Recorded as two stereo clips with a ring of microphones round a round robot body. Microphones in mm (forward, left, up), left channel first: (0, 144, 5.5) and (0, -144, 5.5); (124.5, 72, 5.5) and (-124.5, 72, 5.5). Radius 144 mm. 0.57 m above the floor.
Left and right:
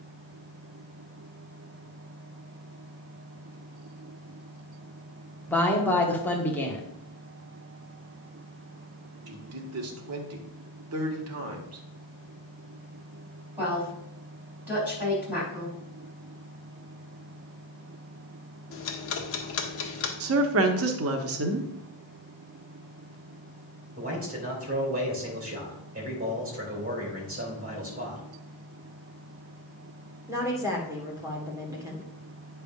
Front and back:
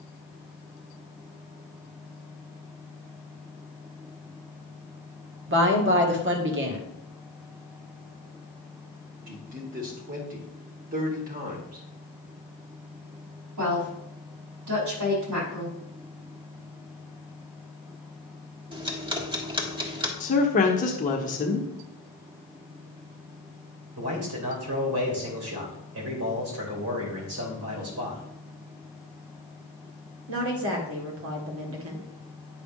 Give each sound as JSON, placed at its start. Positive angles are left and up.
{"t": 5.5, "sound": "a woman speaking", "azimuth_deg": 170, "distance_m": 1.5}
{"t": 9.3, "sound": "a man speaking", "azimuth_deg": -120, "distance_m": 1.4}
{"t": 13.6, "sound": "a woman speaking", "azimuth_deg": -175, "distance_m": 5.0}
{"t": 18.7, "sound": "ticking", "azimuth_deg": 115, "distance_m": 1.5}
{"t": 20.2, "sound": "a woman speaking", "azimuth_deg": -60, "distance_m": 1.0}
{"t": 24.0, "sound": "a man speaking", "azimuth_deg": -150, "distance_m": 3.0}
{"t": 30.3, "sound": "a woman speaking", "azimuth_deg": -170, "distance_m": 1.8}